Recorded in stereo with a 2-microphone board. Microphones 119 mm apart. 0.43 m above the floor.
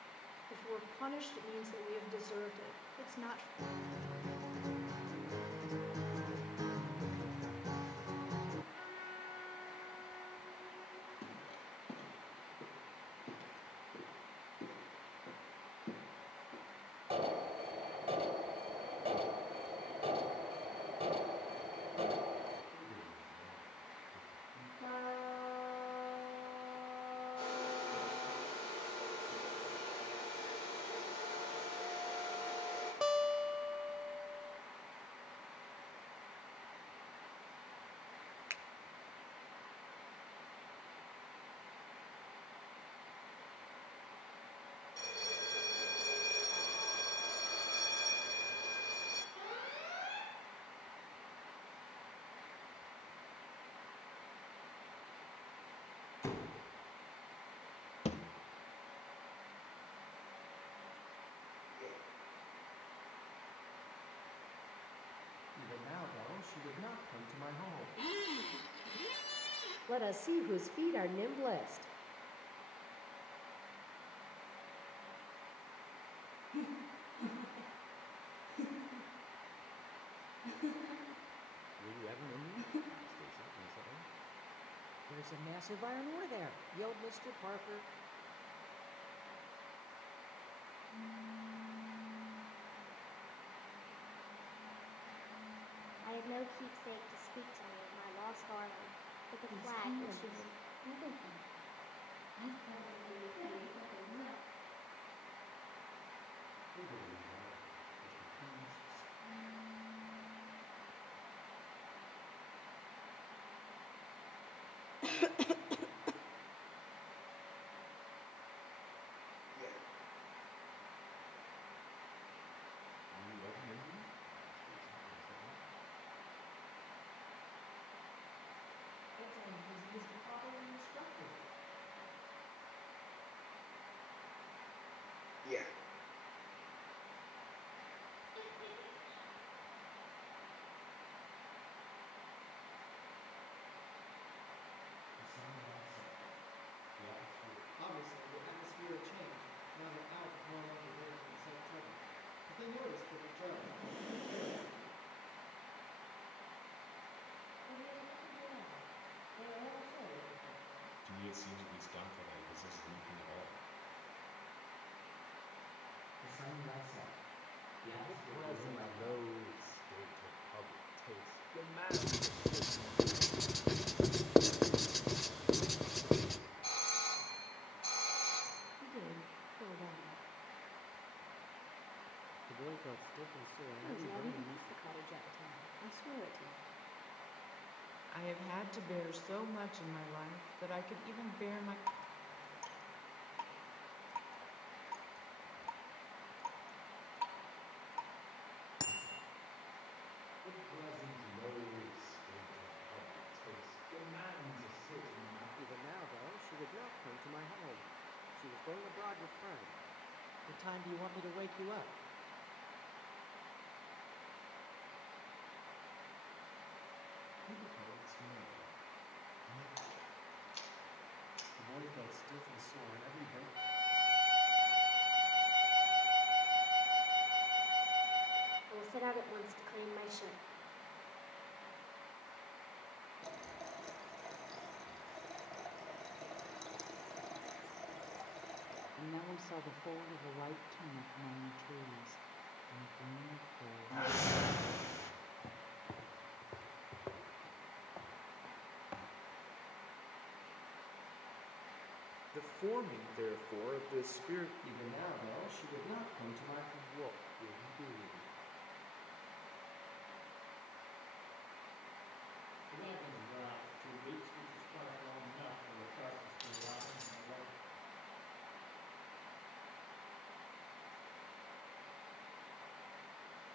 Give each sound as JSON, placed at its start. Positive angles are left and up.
{"t": 0.5, "sound": "a woman speaking", "side_deg": 5, "distance_m": 1.7}
{"t": 3.6, "sound": "a guitar", "side_deg": -30, "distance_m": 0.6}
{"t": 8.7, "sound": "a trumpet", "side_deg": -15, "distance_m": 5.5}
{"t": 11.2, "sound": "footsteps", "side_deg": 55, "distance_m": 4.5}
{"t": 17.1, "sound": "an alarm", "side_deg": -55, "distance_m": 1.7}
{"t": 22.7, "sound": "a man speaking", "side_deg": 75, "distance_m": 5.0}
{"t": 24.8, "sound": "a trumpet", "side_deg": 40, "distance_m": 7.5}
{"t": 27.4, "sound": "a hair dryer", "side_deg": 45, "distance_m": 9.5}
{"t": 33.0, "sound": "a guitar", "side_deg": -5, "distance_m": 0.7}
{"t": 38.5, "sound": "a finger snap", "side_deg": -20, "distance_m": 0.6}
{"t": 45.0, "sound": "a bell", "side_deg": 30, "distance_m": 1.1}
{"t": 49.4, "sound": "an alarm", "side_deg": 45, "distance_m": 7.5}
{"t": 56.2, "sound": "a door slam", "side_deg": 25, "distance_m": 2.0}
{"t": 58.0, "sound": "a thud", "side_deg": 65, "distance_m": 0.9}
{"t": 61.7, "sound": "a man speaking", "side_deg": 70, "distance_m": 7.0}
{"t": 65.6, "sound": "a man speaking", "side_deg": 25, "distance_m": 3.0}
{"t": 68.0, "sound": "a squeak", "side_deg": 55, "distance_m": 1.2}
{"t": 69.9, "sound": "a woman speaking", "side_deg": -20, "distance_m": 1.1}
{"t": 76.5, "sound": "laughter", "side_deg": 80, "distance_m": 4.5}
{"t": 81.8, "sound": "a man speaking", "side_deg": -25, "distance_m": 0.9}
{"t": 85.1, "sound": "a man speaking", "side_deg": -25, "distance_m": 0.9}
{"t": 90.9, "sound": "a pop", "side_deg": 5, "distance_m": 1.3}
{"t": 96.0, "sound": "a woman speaking", "side_deg": 25, "distance_m": 1.3}
{"t": 99.5, "sound": "a woman speaking", "side_deg": -35, "distance_m": 1.8}
{"t": 102.7, "sound": "a woman speaking", "side_deg": 40, "distance_m": 5.0}
{"t": 106.8, "sound": "a man speaking", "side_deg": 25, "distance_m": 5.5}
{"t": 109.2, "sound": "a pop", "side_deg": 50, "distance_m": 9.5}
{"t": 115.0, "sound": "a cough", "side_deg": 10, "distance_m": 0.7}
{"t": 119.5, "sound": "a man speaking", "side_deg": 25, "distance_m": 3.0}
{"t": 123.1, "sound": "a man speaking", "side_deg": 80, "distance_m": 5.0}
{"t": 129.2, "sound": "a woman speaking", "side_deg": 50, "distance_m": 9.0}
{"t": 135.4, "sound": "a man speaking", "side_deg": 5, "distance_m": 0.9}
{"t": 138.3, "sound": "a giggle", "side_deg": 40, "distance_m": 4.5}
{"t": 145.2, "sound": "a man speaking", "side_deg": 80, "distance_m": 7.5}
{"t": 147.8, "sound": "a man speaking", "side_deg": 70, "distance_m": 5.0}
{"t": 153.5, "sound": "breathing", "side_deg": 10, "distance_m": 6.5}
{"t": 157.7, "sound": "a woman speaking", "side_deg": 60, "distance_m": 3.0}
{"t": 161.1, "sound": "a man speaking", "side_deg": 60, "distance_m": 3.0}
{"t": 166.2, "sound": "a man speaking", "side_deg": 20, "distance_m": 5.0}
{"t": 168.1, "sound": "a man speaking", "side_deg": 20, "distance_m": 1.5}
{"t": 171.9, "sound": "writing", "side_deg": 0, "distance_m": 0.8}
{"t": 176.6, "sound": "a doorbell", "side_deg": 50, "distance_m": 2.5}
{"t": 178.8, "sound": "a woman speaking", "side_deg": -25, "distance_m": 1.4}
{"t": 182.5, "sound": "a man speaking", "side_deg": 15, "distance_m": 0.8}
{"t": 183.8, "sound": "a woman speaking", "side_deg": 20, "distance_m": 1.2}
{"t": 188.1, "sound": "a woman speaking", "side_deg": 5, "distance_m": 1.8}
{"t": 191.9, "sound": "dripping", "side_deg": -20, "distance_m": 1.7}
{"t": 198.8, "sound": "a bicycle bell", "side_deg": 35, "distance_m": 2.0}
{"t": 200.4, "sound": "a man speaking", "side_deg": 0, "distance_m": 9.5}
{"t": 205.6, "sound": "a man speaking", "side_deg": -20, "distance_m": 0.9}
{"t": 210.5, "sound": "a man speaking", "side_deg": -40, "distance_m": 1.0}
{"t": 217.5, "sound": "a man speaking", "side_deg": 80, "distance_m": 5.5}
{"t": 219.8, "sound": "a splash", "side_deg": 60, "distance_m": 3.5}
{"t": 221.6, "sound": "a man speaking", "side_deg": -25, "distance_m": 2.0}
{"t": 223.6, "sound": "a violin", "side_deg": -40, "distance_m": 0.6}
{"t": 228.7, "sound": "a woman speaking", "side_deg": -30, "distance_m": 1.8}
{"t": 233.2, "sound": "boiling", "side_deg": 5, "distance_m": 1.5}
{"t": 239.0, "sound": "a woman speaking", "side_deg": 35, "distance_m": 0.9}
{"t": 243.9, "sound": "a whoosh", "side_deg": 25, "distance_m": 1.8}
{"t": 245.4, "sound": "footsteps", "side_deg": 70, "distance_m": 2.0}
{"t": 252.3, "sound": "a man speaking", "side_deg": -20, "distance_m": 1.3}
{"t": 254.6, "sound": "a man speaking", "side_deg": 75, "distance_m": 3.5}
{"t": 256.7, "sound": "a man speaking", "side_deg": -15, "distance_m": 1.2}
{"t": 262.7, "sound": "a man speaking", "side_deg": 70, "distance_m": 6.5}
{"t": 266.4, "sound": "keys jangling", "side_deg": 10, "distance_m": 2.5}